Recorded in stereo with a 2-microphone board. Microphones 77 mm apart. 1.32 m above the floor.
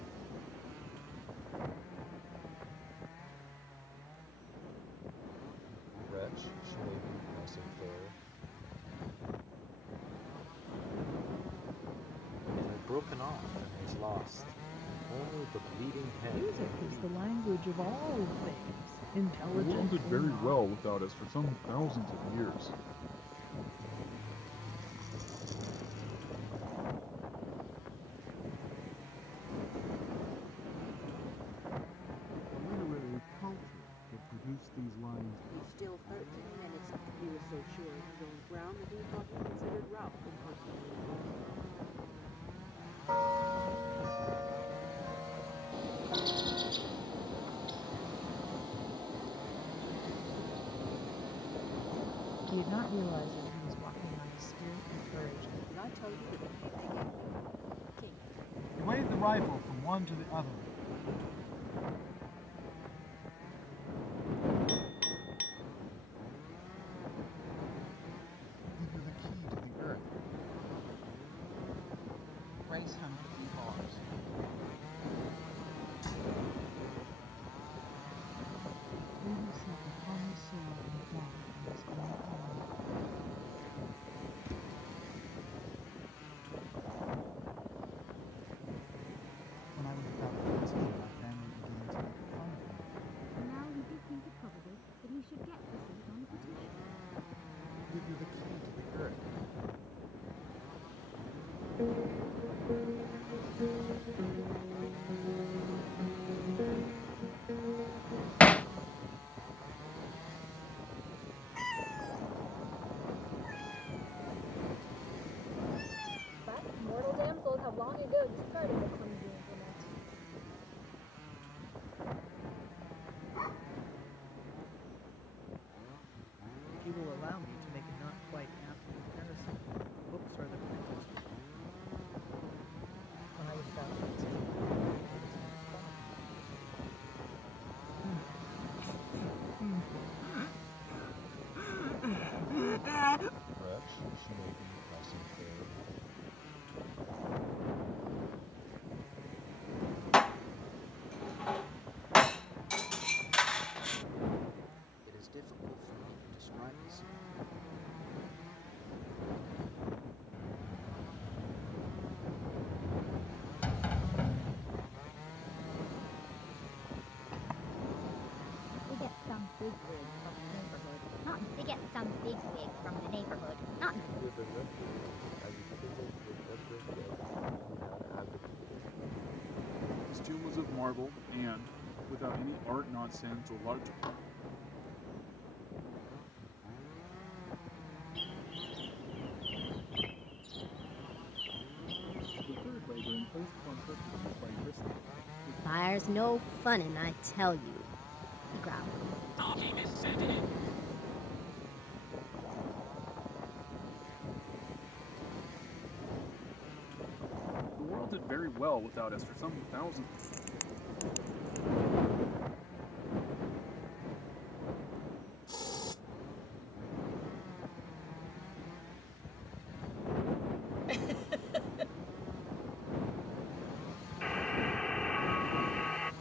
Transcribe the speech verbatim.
Wretch, Shinobi, nice and fair. They're broken off and he's lost. Only the bleeding head. Music is the language of all things. Intelligent. The world did very well without us for some thousands of years. The literary culture that produced these lines. He's still thirteen minutes. He was so sure of his own ground that he thought he considered Ralph impersonally imposing. He had not realized that he was walking on his spirit and courage. Did I tell you the nickname they gave me? King. He waved the rifle from one to the other. I'll give you the key to the earth. Race hundred in bars. Threw himself upon the soil and died in his own home. When I was about eighteen, my family began to make fun of me for it. And now you do think it probable that he should get the seat on a petition. I'll give you the key to the earth. But mortal damsels have long ago discarded the clumsy implement. If you will allow me to make a not quite apt comparison, books are the printer's work. When I was about eighteen, my neighbors made fun of me for it. Wretch, Shinobi, nice and fair. It is difficult for me to describe the scene. They get some bigwig from the neighborhood. Not they get some bigwig from the neighborhood. Not he had been recognized as equivalent to an emperor's rival who had abdicated. His tomb was of marble and, without any art nonsense or large... The third labor imposed upon Hercules by Eurystheus. Fire's no funnin', I tell you, he growled. Talking is sitting. The world did very well without us for some thousands.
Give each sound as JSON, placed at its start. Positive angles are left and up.
{"t": 6.0, "sound": "a man speaking", "side_deg": -60}
{"t": 12.6, "sound": "a man speaking", "side_deg": -45}
{"t": 16.3, "sound": "a woman speaking", "side_deg": -25}
{"t": 19.5, "sound": "a man speaking", "side_deg": 65}
{"t": 23.8, "sound": "chewing", "side_deg": -50}
{"t": 32.5, "sound": "a man speaking", "side_deg": 45}
{"t": 35.5, "sound": "a woman speaking", "side_deg": 50}
{"t": 37.2, "sound": "a woman speaking", "side_deg": -5}
{"t": 42.2, "sound": "a bell", "side_deg": -50}
{"t": 45.7, "sound": "a bird", "side_deg": -75}
{"t": 52.5, "sound": "a woman speaking", "side_deg": 55}
{"t": 55.7, "sound": "a woman speaking", "side_deg": 40}
{"t": 58.8, "sound": "a man speaking", "side_deg": 25}
{"t": 64.7, "sound": "a clink", "side_deg": -20}
{"t": 68.6, "sound": "a man speaking", "side_deg": 60}
{"t": 72.7, "sound": "a woman speaking", "side_deg": -65}
{"t": 76.0, "sound": "a door slam", "side_deg": 60}
{"t": 79.0, "sound": "a woman speaking", "side_deg": -65}
{"t": 84.5, "sound": "a thud", "side_deg": -40}
{"t": 89.8, "sound": "a man speaking", "side_deg": 55}
{"t": 93.4, "sound": "a woman speaking", "side_deg": -10}
{"t": 97.8, "sound": "a man speaking", "side_deg": -50}
{"t": 101.8, "sound": "a piano", "side_deg": -40}
{"t": 108.4, "sound": "hammering", "side_deg": 15}
{"t": 111.5, "sound": "a cat meowing", "side_deg": 5}
{"t": 116.5, "sound": "a woman speaking", "side_deg": -85}
{"t": 123.3, "sound": "a dog barking", "side_deg": 65}
{"t": 126.7, "sound": "a man speaking", "side_deg": 30}
{"t": 131.2, "sound": "a cupboard door", "side_deg": -65}
{"t": 133.4, "sound": "a man speaking", "side_deg": 55}
{"t": 138.0, "sound": "crying", "side_deg": 30}
{"t": 143.5, "sound": "a man speaking", "side_deg": -70}
{"t": 150.1, "sound": "dishes clattering", "side_deg": 10}
{"t": 155.1, "sound": "a man speaking", "side_deg": -65}
{"t": 160.3, "sound": "a sliding door", "side_deg": 20}
{"t": 167.3, "sound": "a sliding door", "side_deg": -15}
{"t": 168.9, "sound": "a woman speaking", "side_deg": 60}
{"t": 171.6, "sound": "a woman speaking", "side_deg": 15}
{"t": 174.2, "sound": "a man speaking", "side_deg": 70}
{"t": 180.1, "sound": "a man speaking", "side_deg": -50}
{"t": 184.0, "sound": "dishes clattering", "side_deg": 70}
{"t": 188.2, "sound": "a bird", "side_deg": 10}
{"t": 192.4, "sound": "a man speaking", "side_deg": 35}
{"t": 195.7, "sound": "a woman speaking", "side_deg": 30}
{"t": 199.4, "sound": "whispering", "side_deg": 80}
{"t": 207.8, "sound": "a man speaking", "side_deg": 40}
{"t": 210.1, "sound": "a crack", "side_deg": 30}
{"t": 215.5, "sound": "a hiss", "side_deg": 70}
{"t": 220.9, "sound": "a giggle", "side_deg": -5}
{"t": 224.2, "sound": "a buzzer", "side_deg": 10}